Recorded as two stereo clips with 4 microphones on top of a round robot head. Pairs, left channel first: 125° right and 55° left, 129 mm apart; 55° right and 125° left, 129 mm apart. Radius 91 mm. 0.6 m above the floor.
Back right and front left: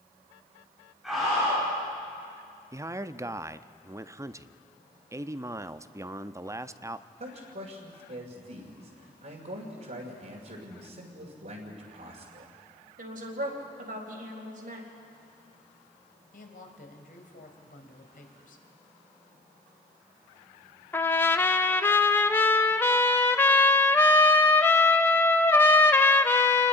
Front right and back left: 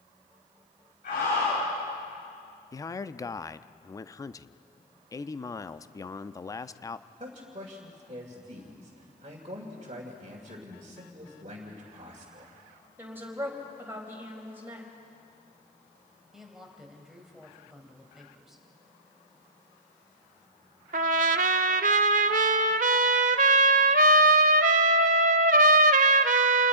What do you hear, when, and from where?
1.0 s a scream: 35° right, 8 m
2.7 s a man speaking: straight ahead, 0.7 m
7.2 s a man speaking: 75° left, 2.5 m
13.0 s a woman speaking: 55° left, 4 m
16.3 s a woman speaking: 145° right, 3 m
20.9 s a trumpet: 160° left, 0.5 m